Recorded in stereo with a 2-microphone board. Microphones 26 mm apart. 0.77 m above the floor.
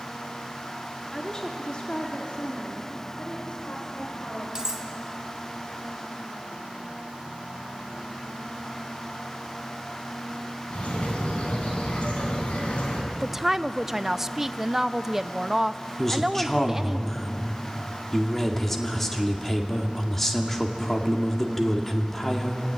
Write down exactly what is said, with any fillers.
I wish I could describe that feeling, but it is possible power. The time of which I now speak, the novelty had worn off, and no one had any... You read his masterly paper on the central problem of the dual empire.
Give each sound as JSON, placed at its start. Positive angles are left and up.
{"t": 1.1, "sound": "a woman speaking", "side_deg": 20, "distance_m": 2.0}
{"t": 4.5, "sound": "cutlery clinking", "side_deg": -25, "distance_m": 3.0}
{"t": 10.7, "sound": "a bird", "side_deg": 55, "distance_m": 4.0}
{"t": 13.1, "sound": "a woman speaking", "side_deg": -10, "distance_m": 0.5}
{"t": 16.0, "sound": "a woman speaking", "side_deg": 10, "distance_m": 2.0}